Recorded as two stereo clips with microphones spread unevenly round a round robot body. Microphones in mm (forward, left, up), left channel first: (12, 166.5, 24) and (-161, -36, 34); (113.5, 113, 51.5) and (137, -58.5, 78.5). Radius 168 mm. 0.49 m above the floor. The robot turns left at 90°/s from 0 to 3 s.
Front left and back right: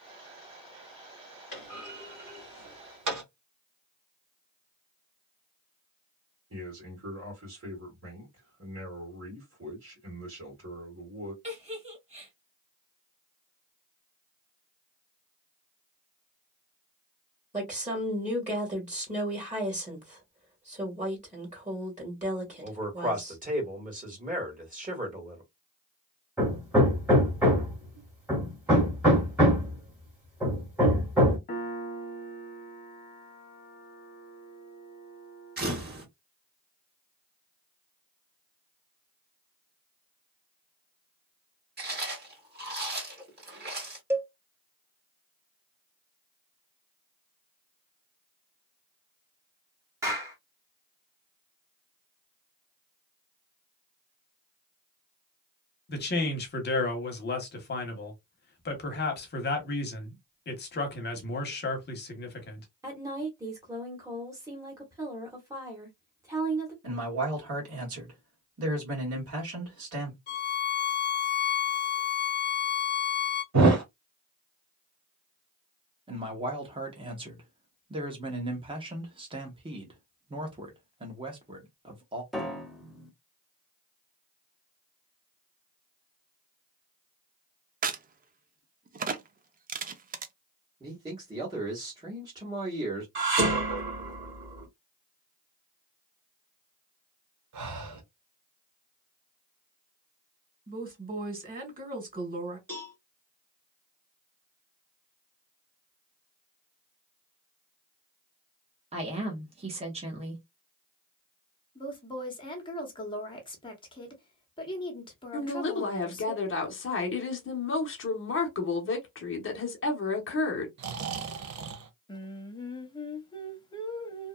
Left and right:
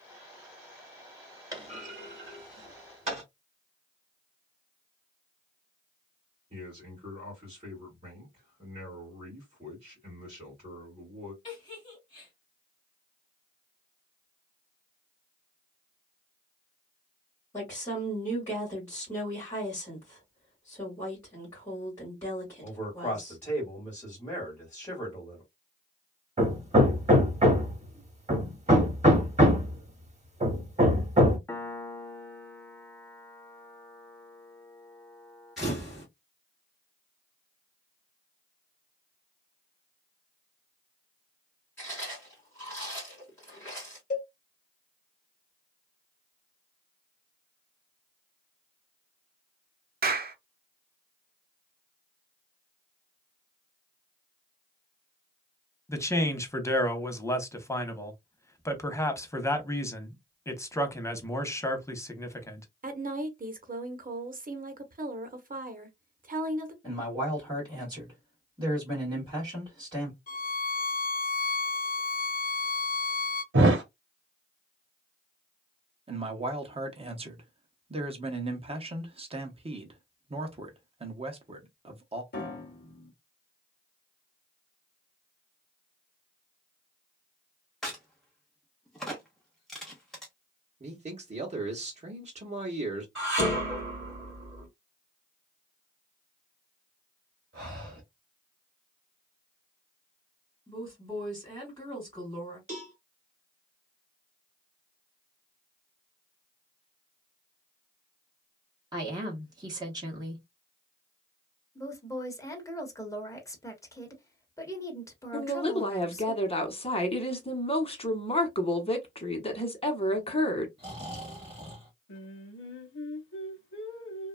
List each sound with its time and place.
1.5 s a clunk: 10° right, 1.6 m; by 3.2 s 140° right, 1.6 m
6.5 s a man speaking: 140° right, 1.7 m
11.4 s a giggle: 160° left, 1.4 m
17.5 s a woman speaking: 170° left, 1.5 m
22.6 s a man speaking: 170° left, 1.6 m
26.4 s hammering: 45° right, 1.3 m
31.5 s a piano: 45° left, 0.7 m
35.6 s a camera shutter: straight behind, 1.7 m
41.8 s chewing: 175° left, 1.5 m
44.1 s a cowbell: 145° left, 0.6 m
50.0 s a clap: 50° right, 0.7 m
55.9 s a man speaking: 45° left, 0.9 m
62.8 s a woman speaking: 55° right, 1.0 m
66.8 s a man speaking: 155° right, 1.6 m
70.3 s a violin: 95° left, 0.5 m
73.5 s a thud: 80° right, 0.8 m
76.1 s a man speaking: 85° right, 0.7 m
82.3 s a piano: 140° left, 0.7 m
87.8 s a crack: 175° left, 0.5 m
90.8 s a man speaking: 65° right, 0.9 m
93.2 s dishes clattering: 175° right, 1.8 m
97.5 s breathing: 135° right, 0.8 m
100.7 s a woman speaking: 170° left, 2 m
102.7 s a cowbell: 55° right, 1.5 m
108.9 s a woman speaking: 130° right, 0.9 m
111.8 s a woman speaking: 90° left, 1.0 m
115.3 s a woman speaking: 60° left, 1.1 m
120.8 s snoring: 155° right, 0.6 m
122.1 s singing: 125° left, 0.6 m